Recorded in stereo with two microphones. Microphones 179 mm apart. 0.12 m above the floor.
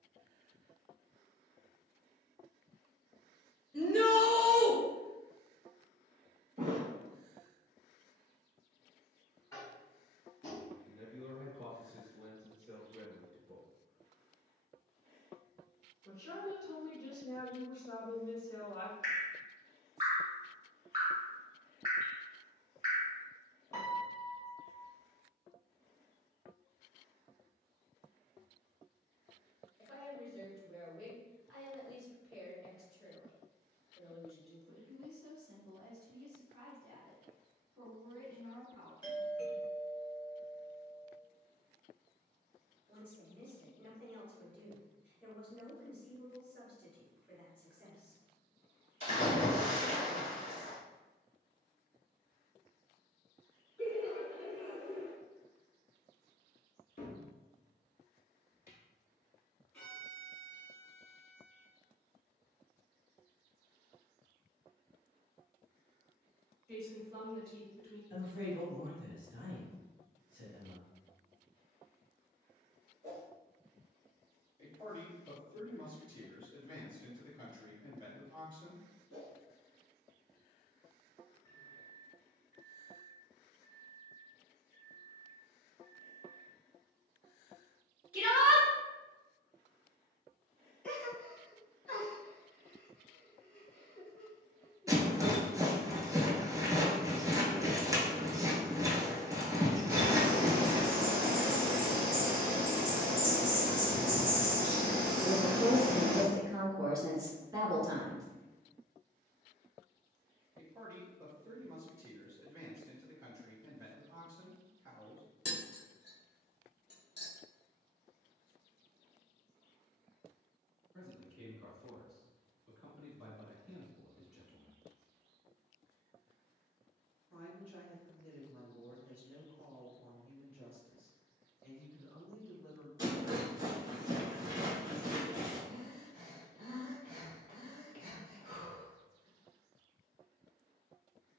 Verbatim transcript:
No! The nebular hypothesis lends itself readily to both. But Charlotte told me just now you were sobbing this hell I... If I am reserved to wear a wig, I am at least prepared externally. You know what we should do? What if it was so simple as to be surprised at it? Or were it in our power? Once they missed it, nothing else would do. There was no conceivable substitute for that success. Jason flung the teeth between... I'm afraid old Martha is dying, said Emma. A party of thirty musketeers advanced into the country and met with oxen. Get off! It was the first linguistic concourse since Babel times. A party of thirty musketeers advanced into the country and met with oxen, cows, Presently came Carthoris, accompanied by but a handful of his gentlemen. Crime which I have committed, my lord, has no call upon human justice, and you can only deliver...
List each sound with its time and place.
3.7 s a shout: centre (ahead or behind), 1.4 m; by 4.7 s 15° left (ahead or behind), 1.1 m
6.6 s a thud: 45° right (ahead or behind), 0.5 m
9.5 s tapping: 20° left (ahead or behind), 1.1 m
10.9 s a man speaking: 45° right (ahead or behind), 1.6 m
16.1 s a woman speaking: 20° left (ahead or behind), 1.1 m
19.0 s dripping: 25° right (ahead or behind), 1.4 m
23.7 s a piano: 15° left (ahead or behind), 0.7 m
29.8 s a woman speaking: centre (ahead or behind), 1.6 m
34.7 s a woman speaking: 20° right (ahead or behind), 1.8 m
39.0 s a doorbell: 10° right (ahead or behind), 2.0 m
42.9 s a woman speaking: 5° left (ahead or behind), 1.5 m
49.0 s a splash: 30° right (ahead or behind), 1.6 m
53.8 s laughter: 20° left (ahead or behind), 1.8 m
57.0 s a cupboard door: 50° left (ahead or behind), 0.7 m
59.7 s a violin: 5° left (ahead or behind), 1.8 m
66.7 s a woman speaking: 15° right (ahead or behind), 1.7 m
68.1 s a man speaking: 5° right (ahead or behind), 1.6 m
73.0 s a whoosh: 45° right (ahead or behind), 1.0 m
74.6 s a man speaking: 25° right (ahead or behind), 1.8 m
79.1 s a whoosh: 5° left (ahead or behind), 2.0 m
81.5 s a microwave: 25° left (ahead or behind), 1.4 m
88.1 s a shout: 10° right (ahead or behind), 1.4 m
90.8 s a gasp: 10° left (ahead or behind), 0.6 m
94.9 s a rattle: 20° right (ahead or behind), 0.6 m
99.9 s a bird: 25° left (ahead or behind), 1.0 m
105.2 s a woman speaking: 20° right (ahead or behind), 1.2 m
110.6 s a man speaking: 15° right (ahead or behind), 1.6 m
115.5 s tapping: 75° left (ahead or behind), 0.8 m
120.9 s a man speaking: centre (ahead or behind), 1.2 m
127.3 s a woman speaking: 10° right (ahead or behind), 1.7 m
133.0 s a rattle: 20° right (ahead or behind), 1.1 m
135.7 s breathing: 30° right (ahead or behind), 1.4 m